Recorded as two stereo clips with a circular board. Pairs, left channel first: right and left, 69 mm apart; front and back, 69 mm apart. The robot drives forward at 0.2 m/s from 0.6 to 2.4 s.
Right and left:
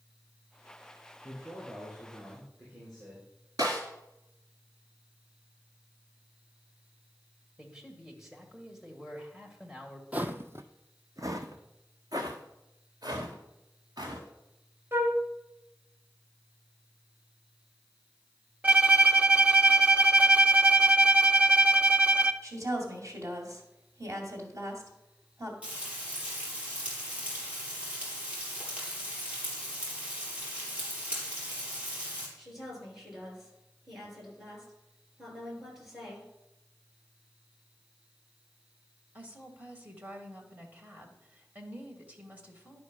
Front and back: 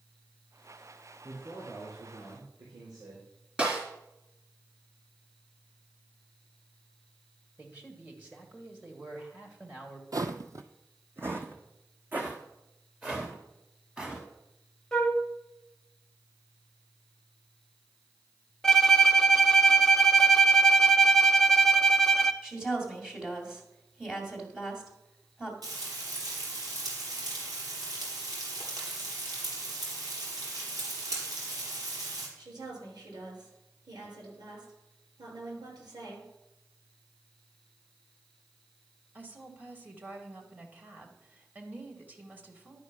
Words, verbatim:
When four dollars were gone, the king said, "Things should be exactly as they were half an hour before." She tells me she does, he answered at last. Not... She tells me she does, he answered at last, not knowing what to say. I saw Percy driving up in a cab and knew that he must have followed.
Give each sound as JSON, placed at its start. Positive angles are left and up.
{"t": 1.2, "sound": "a man speaking", "azimuth_deg": 180, "distance_m": 3.5}
{"t": 3.6, "sound": "a snare drum", "azimuth_deg": 110, "distance_m": 3.5}
{"t": 7.6, "sound": "a man speaking", "azimuth_deg": 165, "distance_m": 1.6}
{"t": 10.1, "sound": "footsteps", "azimuth_deg": 160, "distance_m": 0.7}
{"t": 14.9, "sound": "a flute", "azimuth_deg": 70, "distance_m": 0.9}
{"t": 18.6, "sound": "a violin", "azimuth_deg": 70, "distance_m": 0.5}
{"t": 22.4, "sound": "a woman speaking", "azimuth_deg": 105, "distance_m": 2.0}
{"t": 25.6, "sound": "frying", "azimuth_deg": 165, "distance_m": 4.0}
{"t": 32.4, "sound": "a woman speaking", "azimuth_deg": 180, "distance_m": 5.5}
{"t": 39.1, "sound": "a woman speaking", "azimuth_deg": 140, "distance_m": 1.3}